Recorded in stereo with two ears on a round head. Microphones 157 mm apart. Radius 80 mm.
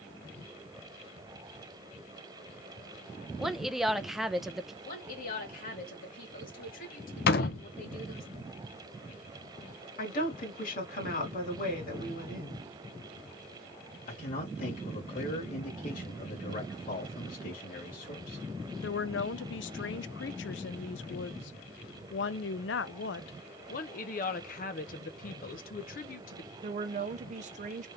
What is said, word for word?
One idiotic habit of the pe- one idiotic habit of the people is to attribute to the king what they do themselves. I don't think we shall come out by the way that we went in. I cannot think of a clearer indication of a direct fall from a stationary source. There were known to be strange creatures in these woods. One knew not what. One idiotic habit of the people is to attribute to the... There were known to be strange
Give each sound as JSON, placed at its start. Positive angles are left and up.
{"t": 3.4, "sound": "a woman speaking", "side_deg": 0, "distance_m": 0.5}
{"t": 4.8, "sound": "a woman speaking", "side_deg": 55, "distance_m": 2.5}
{"t": 7.3, "sound": "a door slam", "side_deg": 65, "distance_m": 0.7}
{"t": 10.0, "sound": "a woman speaking", "side_deg": 55, "distance_m": 2.5}
{"t": 14.1, "sound": "a man speaking", "side_deg": 50, "distance_m": 1.9}
{"t": 18.8, "sound": "a woman speaking", "side_deg": 70, "distance_m": 0.5}
{"t": 23.7, "sound": "a woman speaking", "side_deg": 50, "distance_m": 0.6}
{"t": 26.6, "sound": "a woman speaking", "side_deg": -45, "distance_m": 0.5}